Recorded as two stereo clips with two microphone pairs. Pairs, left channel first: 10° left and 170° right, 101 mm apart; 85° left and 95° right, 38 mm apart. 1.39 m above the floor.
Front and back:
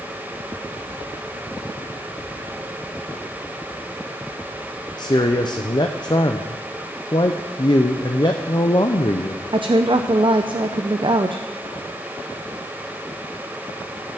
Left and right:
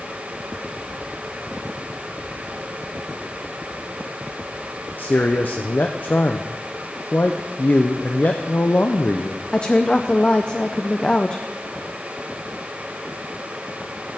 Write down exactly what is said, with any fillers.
Serious and yet charming, quite you and yet no longer you. I turned off the light so I could look out.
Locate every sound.
5.0 s a man speaking: 55° left, 0.6 m
9.5 s a woman speaking: 150° left, 0.5 m